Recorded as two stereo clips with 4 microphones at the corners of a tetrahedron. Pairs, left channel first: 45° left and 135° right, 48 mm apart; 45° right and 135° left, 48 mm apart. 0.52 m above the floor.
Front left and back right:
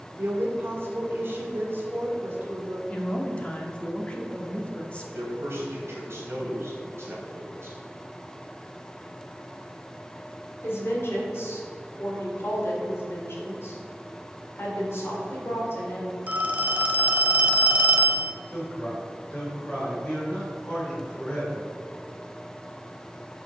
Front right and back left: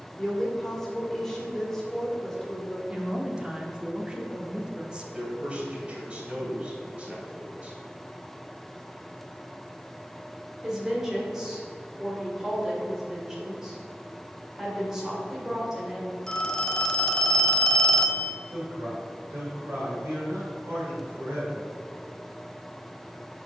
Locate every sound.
0.2 s a woman speaking: 120° right, 1.8 m
2.9 s a woman speaking: 80° left, 1.1 m
5.1 s a man speaking: 165° right, 2.5 m
10.6 s a woman speaking: 55° left, 2 m
16.3 s a phone ringing: 105° right, 0.6 m
18.5 s a man speaking: 115° left, 2 m